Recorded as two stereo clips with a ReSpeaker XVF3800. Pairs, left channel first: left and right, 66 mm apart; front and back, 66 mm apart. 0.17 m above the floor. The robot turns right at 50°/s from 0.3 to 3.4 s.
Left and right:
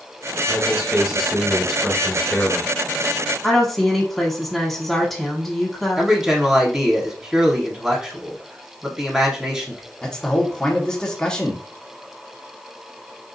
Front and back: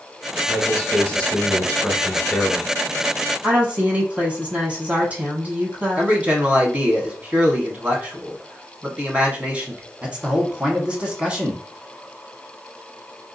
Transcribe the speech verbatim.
Michael's face assumed an expression of terror. I don't see any place as nice as our town, do you, Cloud? Every general idea is purely intellectual, but the imagination... That's the whole point of this discussion.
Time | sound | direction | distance
0.5 | a man speaking | 55° right | 1.1 m
3.4 | a woman speaking | 175° left | 1.2 m
6.0 | a man speaking | 150° right | 1.1 m
10.0 | a man speaking | 150° left | 1.1 m